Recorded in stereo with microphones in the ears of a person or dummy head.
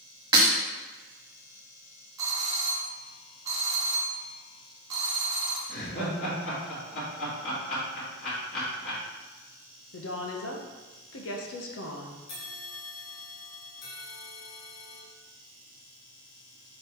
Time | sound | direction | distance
0.3 | breaking glass | 25° right (ahead or behind) | 1.4 m
2.2 | a doorbell | 20° right (ahead or behind) | 1.3 m
5.7 | laughter | 50° left (ahead or behind) | 2.5 m
9.9 | a woman speaking | 70° left (ahead or behind) | 1.1 m
12.3 | a bell | 60° left (ahead or behind) | 1.9 m